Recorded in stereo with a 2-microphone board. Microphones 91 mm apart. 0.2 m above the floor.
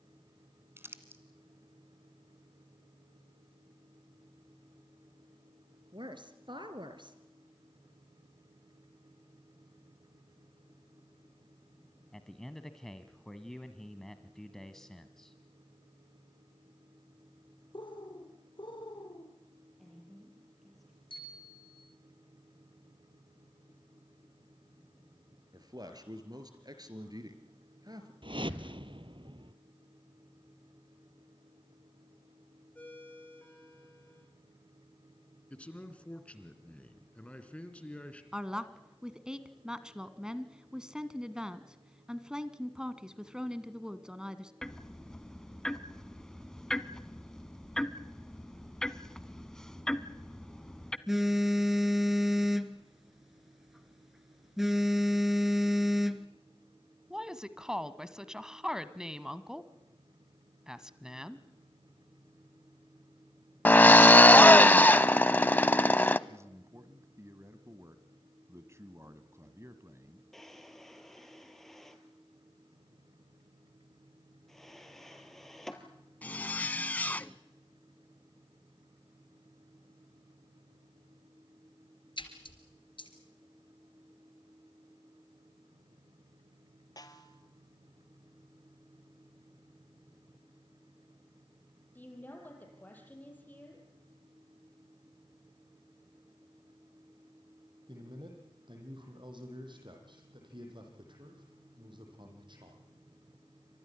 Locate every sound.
0.8 s crumpling: 30° right (ahead or behind), 2 m
5.9 s a woman speaking: 60° right (ahead or behind), 2.5 m
12.1 s a man speaking: 5° left (ahead or behind), 1.2 m
17.7 s a bird: 60° left (ahead or behind), 4 m
19.8 s a woman speaking: centre (ahead or behind), 5.5 m
21.1 s a bicycle bell: 65° left (ahead or behind), 7 m
25.5 s a man speaking: 45° right (ahead or behind), 3.5 m
28.2 s a whoosh: 70° right (ahead or behind), 0.9 m
32.8 s a ringtone: 15° left (ahead or behind), 9 m
35.5 s a man speaking: 15° left (ahead or behind), 2.5 m
38.3 s a woman speaking: 10° right (ahead or behind), 1.4 m
44.6 s ticking: 5° left (ahead or behind), 0.7 m
51.1 s a phone buzzing: 5° right (ahead or behind), 1.0 m
57.1 s a woman speaking: 5° right (ahead or behind), 1.2 m
63.6 s a drill: 20° left (ahead or behind), 0.6 m
66.3 s a man speaking: 30° right (ahead or behind), 1.5 m
70.3 s a drawer: 5° left (ahead or behind), 2 m
76.2 s a zipper: 20° left (ahead or behind), 0.6 m
82.2 s a splash: 65° left (ahead or behind), 3 m
87.0 s a snare drum: 45° left (ahead or behind), 1.6 m
92.0 s a woman speaking: 20° left (ahead or behind), 6 m
97.9 s a man speaking: 60° right (ahead or behind), 6.5 m